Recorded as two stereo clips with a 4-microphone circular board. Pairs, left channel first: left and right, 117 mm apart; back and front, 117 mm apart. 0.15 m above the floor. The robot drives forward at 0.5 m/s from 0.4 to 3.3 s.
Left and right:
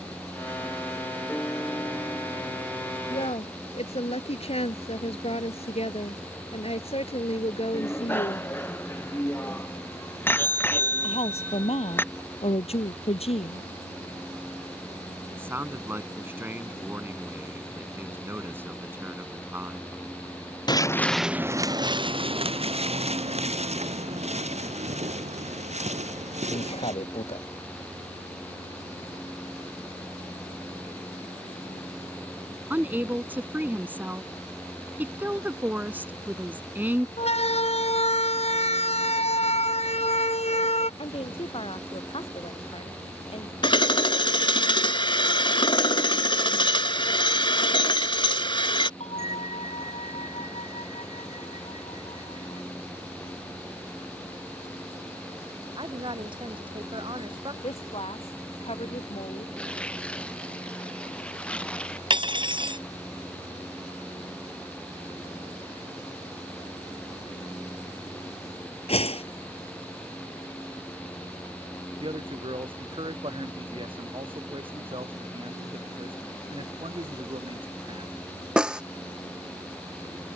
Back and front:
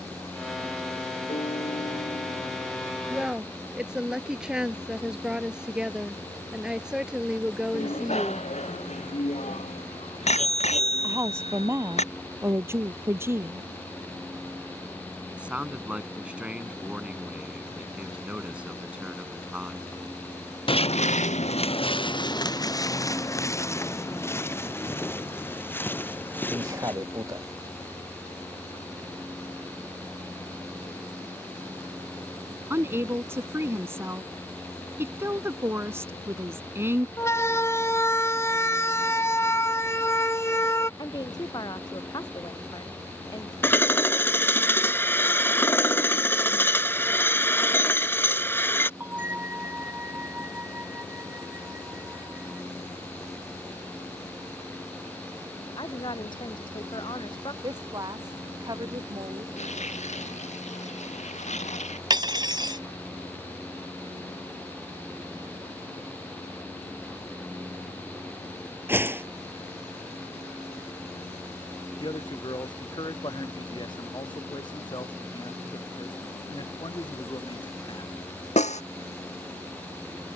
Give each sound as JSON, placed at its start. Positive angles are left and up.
{"t": 1.3, "sound": "a piano", "azimuth_deg": 165}
{"t": 3.1, "sound": "a woman speaking", "azimuth_deg": 80}
{"t": 7.7, "sound": "a bicycle bell", "azimuth_deg": 160}
{"t": 11.0, "sound": "a woman speaking", "azimuth_deg": 70}
{"t": 15.3, "sound": "a man speaking", "azimuth_deg": -60}
{"t": 20.7, "sound": "footsteps", "azimuth_deg": 140}
{"t": 26.5, "sound": "a man speaking", "azimuth_deg": 60}
{"t": 32.7, "sound": "a woman speaking", "azimuth_deg": -35}
{"t": 37.2, "sound": "a siren", "azimuth_deg": 115}
{"t": 41.0, "sound": "a woman speaking", "azimuth_deg": 125}
{"t": 43.6, "sound": "hammering", "azimuth_deg": 115}
{"t": 49.0, "sound": "a bell", "azimuth_deg": 75}
{"t": 55.8, "sound": "a woman speaking", "azimuth_deg": -135}
{"t": 57.6, "sound": "a woman speaking", "azimuth_deg": 55}
{"t": 59.6, "sound": "tearing paper", "azimuth_deg": 170}
{"t": 62.1, "sound": "cutlery clinking", "azimuth_deg": -50}
{"t": 68.9, "sound": "a whoosh", "azimuth_deg": 70}
{"t": 72.0, "sound": "a man speaking", "azimuth_deg": -130}
{"t": 78.6, "sound": "a snare drum", "azimuth_deg": -170}